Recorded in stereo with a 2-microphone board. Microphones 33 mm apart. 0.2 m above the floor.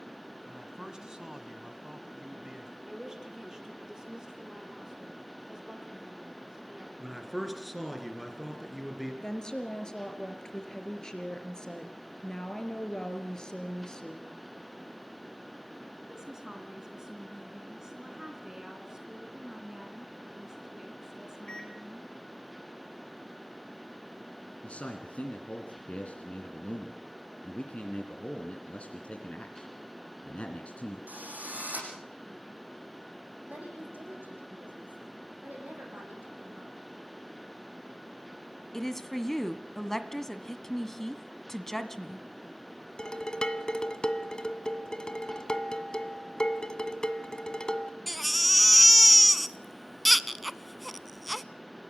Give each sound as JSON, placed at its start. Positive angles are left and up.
{"t": 0.4, "sound": "a man speaking", "side_deg": -25, "distance_m": 1.8}
{"t": 2.9, "sound": "a woman speaking", "side_deg": -25, "distance_m": 5.0}
{"t": 7.0, "sound": "a man speaking", "side_deg": -5, "distance_m": 3.0}
{"t": 9.2, "sound": "a woman speaking", "side_deg": 20, "distance_m": 3.0}
{"t": 16.1, "sound": "a woman speaking", "side_deg": -20, "distance_m": 2.5}
{"t": 21.5, "sound": "a microwave", "side_deg": 30, "distance_m": 3.0}
{"t": 24.6, "sound": "a man speaking", "side_deg": 45, "distance_m": 2.0}
{"t": 31.1, "sound": "a drill", "side_deg": -70, "distance_m": 8.5}
{"t": 33.5, "sound": "a woman speaking", "side_deg": -85, "distance_m": 8.0}
{"t": 38.7, "sound": "a woman speaking", "side_deg": 15, "distance_m": 1.5}
{"t": 43.0, "sound": "dishes clattering", "side_deg": 25, "distance_m": 1.2}
{"t": 48.1, "sound": "a baby crying", "side_deg": -5, "distance_m": 0.5}